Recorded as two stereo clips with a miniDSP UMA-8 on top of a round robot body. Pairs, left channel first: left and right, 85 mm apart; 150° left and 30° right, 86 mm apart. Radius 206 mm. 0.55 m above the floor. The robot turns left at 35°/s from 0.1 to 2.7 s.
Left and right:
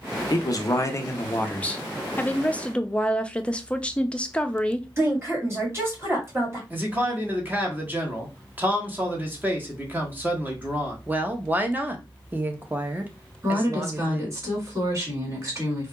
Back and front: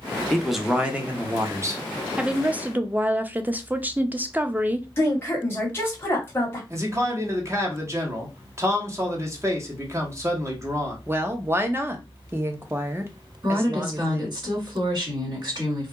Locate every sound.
0.3 s a man speaking: 65° left, 0.8 m; by 1.8 s 10° left, 0.8 m
2.2 s a woman speaking: 40° left, 0.6 m; by 4.9 s 25° left, 0.6 m
5.0 s a woman speaking: 150° right, 1.7 m
6.7 s a man speaking: 45° right, 1.1 m
11.1 s a woman speaking: 50° right, 0.7 m
13.4 s a woman speaking: 50° right, 1.7 m